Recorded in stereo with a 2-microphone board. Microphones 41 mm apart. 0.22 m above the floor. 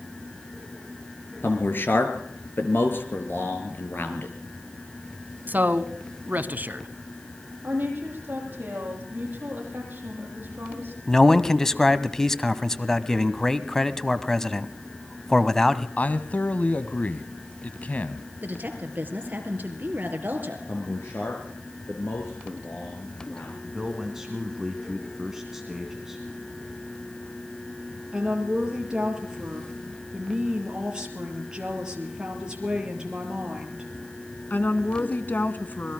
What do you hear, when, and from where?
1.4 s a man speaking: 55° left (ahead or behind), 4 m
5.5 s a man speaking: 45° right (ahead or behind), 1.4 m
7.6 s a woman speaking: 45° right (ahead or behind), 9 m
11.1 s a man speaking: 10° left (ahead or behind), 1.2 m
16.0 s a man speaking: 35° left (ahead or behind), 1.1 m
18.4 s a woman speaking: 45° right (ahead or behind), 4 m
20.7 s a man speaking: 70° left (ahead or behind), 3.5 m
23.6 s a man speaking: 10° right (ahead or behind), 2.5 m
28.1 s a woman speaking: 20° right (ahead or behind), 4.5 m
34.5 s a woman speaking: 45° left (ahead or behind), 1.8 m